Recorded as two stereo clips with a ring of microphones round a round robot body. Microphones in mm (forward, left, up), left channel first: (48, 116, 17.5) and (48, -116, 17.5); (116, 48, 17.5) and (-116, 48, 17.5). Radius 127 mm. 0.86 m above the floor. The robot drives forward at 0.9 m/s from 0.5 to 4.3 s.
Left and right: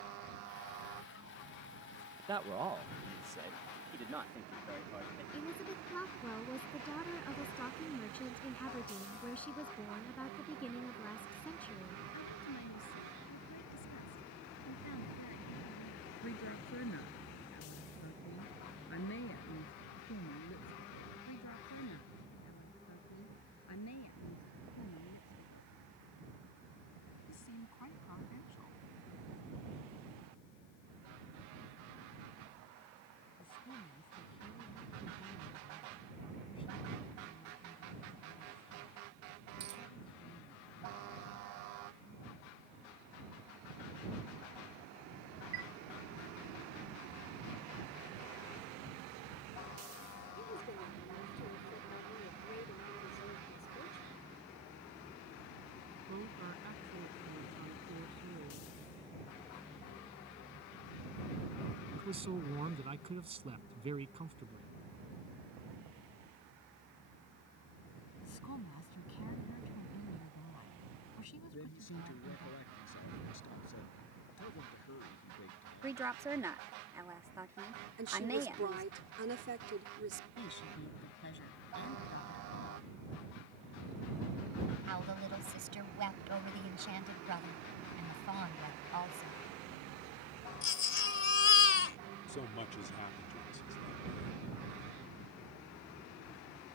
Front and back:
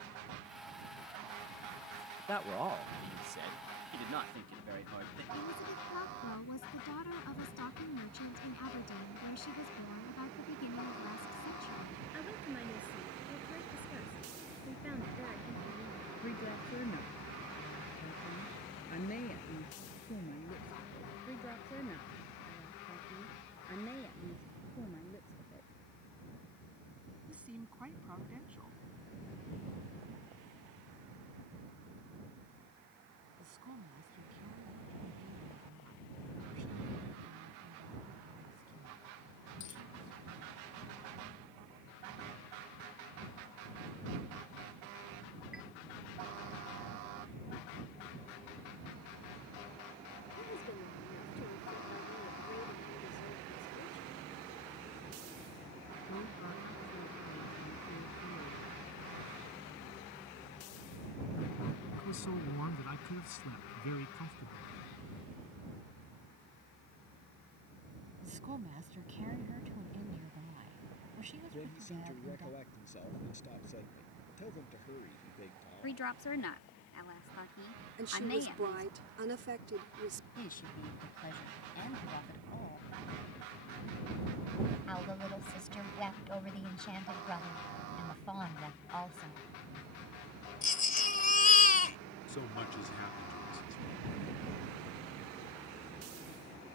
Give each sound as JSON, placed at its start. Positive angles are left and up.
{"t": 2.2, "sound": "a man speaking", "azimuth_deg": -40}
{"t": 5.3, "sound": "a woman speaking", "azimuth_deg": 5}
{"t": 12.1, "sound": "a woman speaking", "azimuth_deg": 95}
{"t": 16.2, "sound": "a woman speaking", "azimuth_deg": 55}
{"t": 21.3, "sound": "a woman speaking", "azimuth_deg": 80}
{"t": 27.3, "sound": "a woman speaking", "azimuth_deg": 95}
{"t": 33.4, "sound": "a woman speaking", "azimuth_deg": 160}
{"t": 39.6, "sound": "a dropped coin", "azimuth_deg": -45}
{"t": 45.5, "sound": "a chime", "azimuth_deg": -95}
{"t": 50.4, "sound": "a woman speaking", "azimuth_deg": 40}
{"t": 56.1, "sound": "a woman speaking", "azimuth_deg": -50}
{"t": 61.9, "sound": "a man speaking", "azimuth_deg": -25}
{"t": 68.2, "sound": "a woman speaking", "azimuth_deg": 120}
{"t": 71.5, "sound": "a man speaking", "azimuth_deg": 60}
{"t": 75.8, "sound": "a woman speaking", "azimuth_deg": -15}
{"t": 78.0, "sound": "a woman speaking", "azimuth_deg": -135}
{"t": 80.4, "sound": "a woman speaking", "azimuth_deg": 50}
{"t": 84.9, "sound": "a woman speaking", "azimuth_deg": -85}
{"t": 90.6, "sound": "a baby crying", "azimuth_deg": 55}
{"t": 92.3, "sound": "a man speaking", "azimuth_deg": 30}